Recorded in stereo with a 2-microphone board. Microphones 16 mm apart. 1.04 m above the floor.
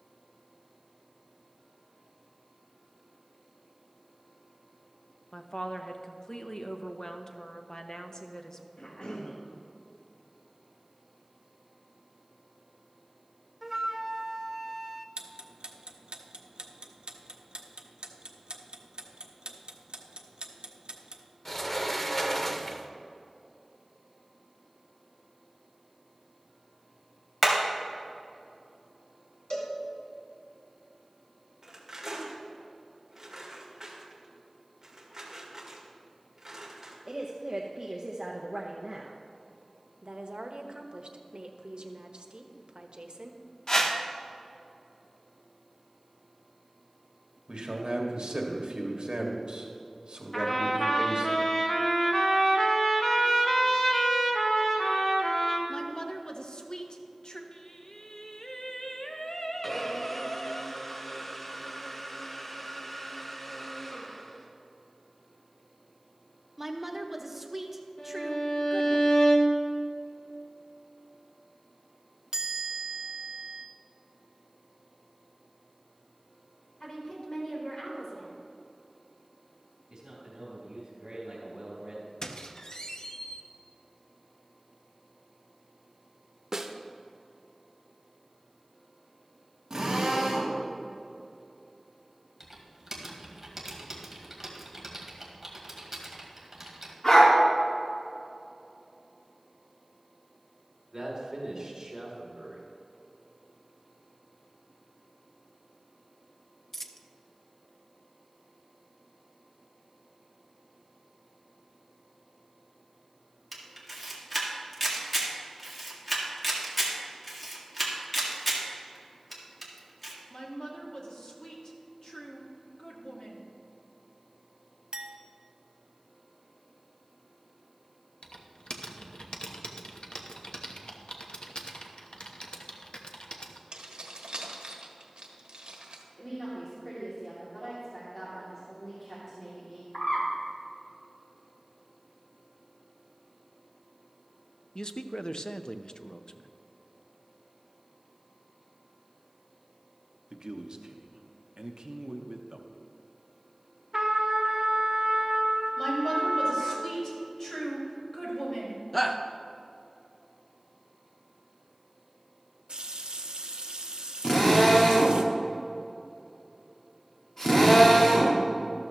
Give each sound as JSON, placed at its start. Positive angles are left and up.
{"t": 5.3, "sound": "a woman speaking", "side_deg": 40, "distance_m": 0.9}
{"t": 8.8, "sound": "a cough", "side_deg": 80, "distance_m": 1.2}
{"t": 13.6, "sound": "a flute", "side_deg": -5, "distance_m": 0.6}
{"t": 15.2, "sound": "ticking", "side_deg": -75, "distance_m": 1.0}
{"t": 21.4, "sound": "a sliding door", "side_deg": 15, "distance_m": 0.7}
{"t": 27.4, "sound": "hammering", "side_deg": 5, "distance_m": 2.5}
{"t": 29.5, "sound": "a cowbell", "side_deg": 70, "distance_m": 2.5}
{"t": 31.6, "sound": "cutlery clinking", "side_deg": -20, "distance_m": 2.0}
{"t": 37.1, "sound": "a woman speaking", "side_deg": -30, "distance_m": 0.9}
{"t": 40.0, "sound": "a woman speaking", "side_deg": -70, "distance_m": 1.1}
{"t": 43.7, "sound": "a whoosh", "side_deg": 35, "distance_m": 1.1}
{"t": 47.5, "sound": "a man speaking", "side_deg": -60, "distance_m": 1.8}
{"t": 50.3, "sound": "a trumpet", "side_deg": 25, "distance_m": 1.3}
{"t": 55.7, "sound": "a woman speaking", "side_deg": 50, "distance_m": 1.0}
{"t": 57.5, "sound": "singing", "side_deg": 30, "distance_m": 0.8}
{"t": 59.6, "sound": "a blender", "side_deg": 10, "distance_m": 2.5}
{"t": 66.6, "sound": "a woman speaking", "side_deg": -15, "distance_m": 1.1}
{"t": 68.0, "sound": "a violin", "side_deg": 80, "distance_m": 1.6}
{"t": 72.3, "sound": "a chime", "side_deg": -40, "distance_m": 1.0}
{"t": 76.8, "sound": "a woman speaking", "side_deg": 50, "distance_m": 3.5}
{"t": 79.9, "sound": "a man speaking", "side_deg": -45, "distance_m": 3.0}
{"t": 82.2, "sound": "a squeak", "side_deg": 40, "distance_m": 0.7}
{"t": 86.5, "sound": "a snare drum", "side_deg": -30, "distance_m": 0.8}
{"t": 89.7, "sound": "a drill", "side_deg": -25, "distance_m": 3.5}
{"t": 92.4, "sound": "typing on a keyboard", "side_deg": -15, "distance_m": 2.0}
{"t": 97.0, "sound": "a dog barking", "side_deg": 40, "distance_m": 4.0}
{"t": 100.9, "sound": "a man speaking", "side_deg": -30, "distance_m": 3.0}
{"t": 106.7, "sound": "a dropped coin", "side_deg": 10, "distance_m": 0.6}
{"t": 113.5, "sound": "a camera shutter", "side_deg": 10, "distance_m": 2.0}
{"t": 120.3, "sound": "a woman speaking", "side_deg": 55, "distance_m": 2.5}
{"t": 124.9, "sound": "a clink", "side_deg": -85, "distance_m": 1.2}
{"t": 128.2, "sound": "typing on a keyboard", "side_deg": 65, "distance_m": 1.0}
{"t": 133.7, "sound": "keys jangling", "side_deg": -70, "distance_m": 1.5}
{"t": 136.2, "sound": "a woman speaking", "side_deg": 20, "distance_m": 2.5}
{"t": 139.9, "sound": "a bird", "side_deg": 65, "distance_m": 3.0}
{"t": 144.8, "sound": "a man speaking", "side_deg": 50, "distance_m": 0.5}
{"t": 150.3, "sound": "a man speaking", "side_deg": -50, "distance_m": 1.0}
{"t": 153.9, "sound": "a trumpet", "side_deg": -20, "distance_m": 1.3}
{"t": 155.8, "sound": "a woman speaking", "side_deg": 35, "distance_m": 4.5}
{"t": 158.9, "sound": "a shout", "side_deg": 10, "distance_m": 0.7}
{"t": 162.7, "sound": "a running tap", "side_deg": -75, "distance_m": 0.8}
{"t": 164.2, "sound": "a drill", "side_deg": 35, "distance_m": 1.9}